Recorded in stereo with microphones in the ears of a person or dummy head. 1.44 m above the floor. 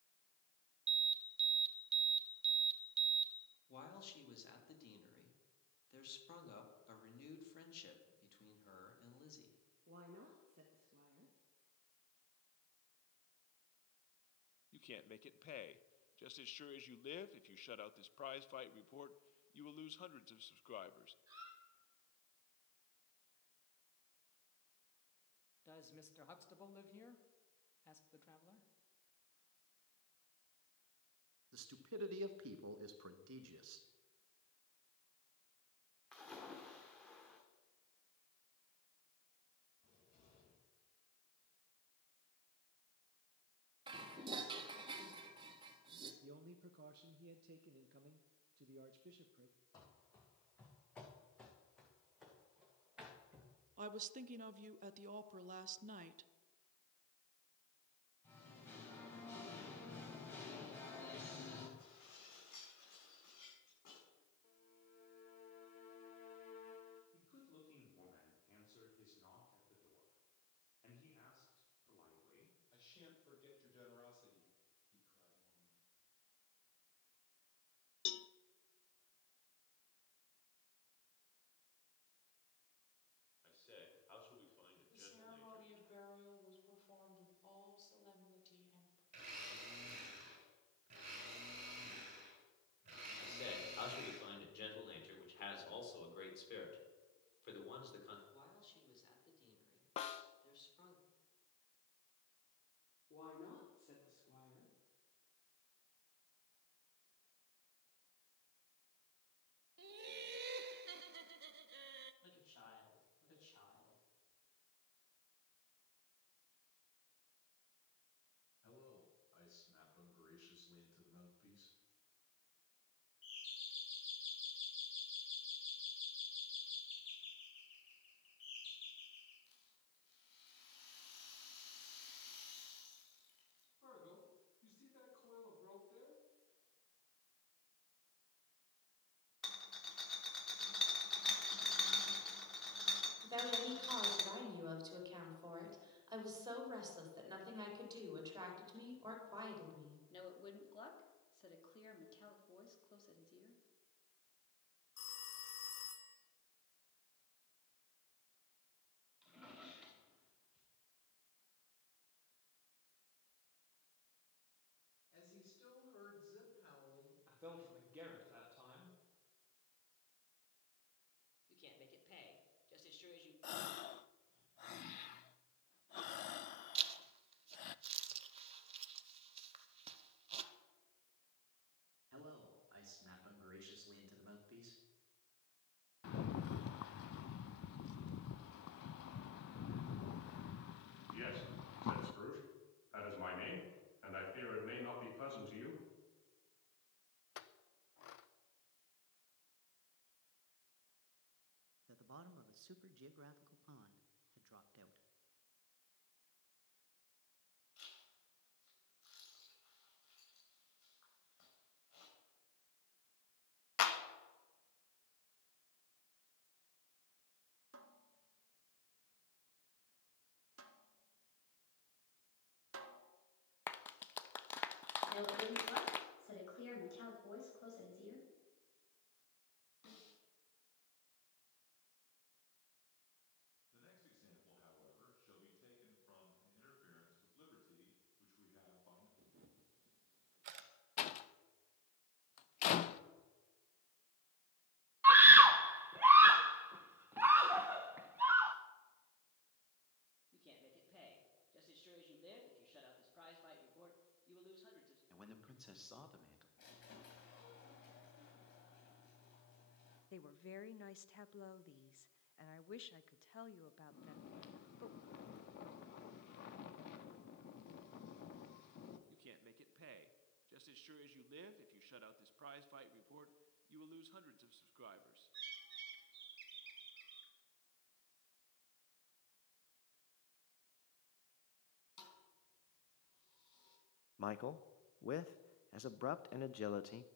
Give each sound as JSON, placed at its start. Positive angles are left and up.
{"t": 0.9, "sound": "an alarm", "side_deg": -35, "distance_m": 1.7}
{"t": 3.7, "sound": "a man speaking", "side_deg": 55, "distance_m": 3.0}
{"t": 9.9, "sound": "a woman speaking", "side_deg": -45, "distance_m": 1.4}
{"t": 14.7, "sound": "a man speaking", "side_deg": 45, "distance_m": 0.8}
{"t": 21.3, "sound": "a squeak", "side_deg": -20, "distance_m": 4.5}
{"t": 25.6, "sound": "a woman speaking", "side_deg": 15, "distance_m": 2.0}
{"t": 31.5, "sound": "a man speaking", "side_deg": -75, "distance_m": 1.3}
{"t": 36.1, "sound": "a splash", "side_deg": 5, "distance_m": 1.4}
{"t": 39.8, "sound": "a cupboard door", "side_deg": 55, "distance_m": 8.5}
{"t": 43.9, "sound": "dishes clattering", "side_deg": -30, "distance_m": 1.6}
{"t": 46.2, "sound": "a man speaking", "side_deg": -55, "distance_m": 0.9}
{"t": 49.7, "sound": "running footsteps", "side_deg": 20, "distance_m": 4.5}
{"t": 53.8, "sound": "a woman speaking", "side_deg": -45, "distance_m": 0.8}
{"t": 58.2, "sound": "singing", "side_deg": 15, "distance_m": 5.5}
{"t": 61.8, "sound": "dishes clattering", "side_deg": 55, "distance_m": 8.5}
{"t": 64.4, "sound": "a violin", "side_deg": 30, "distance_m": 1.0}
{"t": 67.1, "sound": "a man speaking", "side_deg": 50, "distance_m": 3.5}
{"t": 72.7, "sound": "a man speaking", "side_deg": 30, "distance_m": 6.0}
{"t": 78.0, "sound": "a cowbell", "side_deg": 70, "distance_m": 0.7}
{"t": 83.4, "sound": "a man speaking", "side_deg": 10, "distance_m": 5.5}
{"t": 84.9, "sound": "a woman speaking", "side_deg": 40, "distance_m": 6.5}
{"t": 89.1, "sound": "a blender", "side_deg": -40, "distance_m": 5.0}
{"t": 93.2, "sound": "a man speaking", "side_deg": 60, "distance_m": 5.5}
{"t": 98.3, "sound": "a man speaking", "side_deg": 30, "distance_m": 5.0}
{"t": 100.0, "sound": "a snare drum", "side_deg": 35, "distance_m": 0.8}
{"t": 103.1, "sound": "a woman speaking", "side_deg": 50, "distance_m": 4.0}
{"t": 109.8, "sound": "laughter", "side_deg": -60, "distance_m": 1.3}
{"t": 112.2, "sound": "a man speaking", "side_deg": 90, "distance_m": 9.0}
{"t": 118.6, "sound": "a man speaking", "side_deg": 75, "distance_m": 8.5}
{"t": 123.2, "sound": "a doorbell", "side_deg": 35, "distance_m": 4.5}
{"t": 129.5, "sound": "a rattle", "side_deg": 65, "distance_m": 6.0}
{"t": 133.8, "sound": "a man speaking", "side_deg": 60, "distance_m": 9.0}
{"t": 139.4, "sound": "a rattle", "side_deg": 5, "distance_m": 3.5}
{"t": 143.2, "sound": "a woman speaking", "side_deg": -20, "distance_m": 4.5}
{"t": 150.1, "sound": "a woman speaking", "side_deg": 30, "distance_m": 3.0}
{"t": 155.0, "sound": "a phone ringing", "side_deg": 55, "distance_m": 1.1}
{"t": 159.2, "sound": "a drawer", "side_deg": 0, "distance_m": 3.0}
{"t": 165.1, "sound": "a woman speaking", "side_deg": 55, "distance_m": 6.5}
{"t": 167.3, "sound": "a man speaking", "side_deg": -10, "distance_m": 3.0}
{"t": 171.5, "sound": "a man speaking", "side_deg": 50, "distance_m": 3.5}
{"t": 173.4, "sound": "a gasp", "side_deg": 45, "distance_m": 0.6}
{"t": 176.8, "sound": "a zipper", "side_deg": -35, "distance_m": 0.8}
{"t": 182.1, "sound": "a man speaking", "side_deg": -65, "distance_m": 3.0}
{"t": 186.0, "sound": "a rattle", "side_deg": 50, "distance_m": 0.7}
{"t": 191.1, "sound": "a man speaking", "side_deg": 75, "distance_m": 9.0}
{"t": 197.3, "sound": "a clink", "side_deg": 60, "distance_m": 0.7}
{"t": 201.9, "sound": "a man speaking", "side_deg": -75, "distance_m": 0.9}
{"t": 207.8, "sound": "a zipper", "side_deg": 75, "distance_m": 6.0}
{"t": 213.8, "sound": "a clap", "side_deg": 70, "distance_m": 1.7}
{"t": 217.7, "sound": "a cupboard door", "side_deg": -70, "distance_m": 0.9}
{"t": 223.7, "sound": "a clap", "side_deg": 15, "distance_m": 1.0}
{"t": 225.1, "sound": "a woman speaking", "side_deg": 60, "distance_m": 8.0}
{"t": 229.8, "sound": "a snare drum", "side_deg": 75, "distance_m": 7.5}
{"t": 233.7, "sound": "a man speaking", "side_deg": 85, "distance_m": 4.0}
{"t": 239.2, "sound": "a camera shutter", "side_deg": -50, "distance_m": 0.8}
{"t": 241.0, "sound": "a door slam", "side_deg": 40, "distance_m": 0.7}
{"t": 245.0, "sound": "a scream", "side_deg": -15, "distance_m": 0.8}
{"t": 250.3, "sound": "a man speaking", "side_deg": 5, "distance_m": 3.0}
{"t": 255.1, "sound": "a man speaking", "side_deg": -5, "distance_m": 1.8}
{"t": 256.6, "sound": "a squeak", "side_deg": 45, "distance_m": 1.9}
{"t": 260.1, "sound": "a woman speaking", "side_deg": 55, "distance_m": 0.7}
{"t": 263.9, "sound": "snoring", "side_deg": 60, "distance_m": 1.4}
{"t": 269.1, "sound": "a man speaking", "side_deg": -55, "distance_m": 0.6}
{"t": 275.3, "sound": "a bird", "side_deg": -60, "distance_m": 1.5}
{"t": 282.0, "sound": "a thud", "side_deg": 30, "distance_m": 5.0}
{"t": 284.2, "sound": "a man speaking", "side_deg": 40, "distance_m": 0.5}